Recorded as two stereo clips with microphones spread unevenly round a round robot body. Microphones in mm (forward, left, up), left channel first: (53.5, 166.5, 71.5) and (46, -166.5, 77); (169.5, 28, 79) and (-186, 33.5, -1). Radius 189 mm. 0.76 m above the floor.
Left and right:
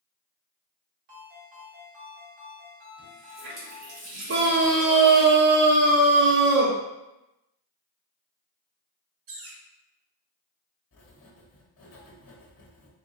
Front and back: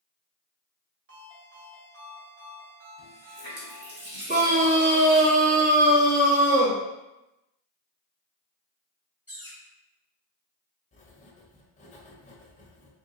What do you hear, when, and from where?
1.1 s a ringtone: 125° right, 1.8 m
3.0 s a running tap: 130° right, 1.7 m
4.3 s a scream: 135° right, 0.9 m
9.3 s a bird: 95° right, 1.6 m
10.9 s writing: 75° left, 1.1 m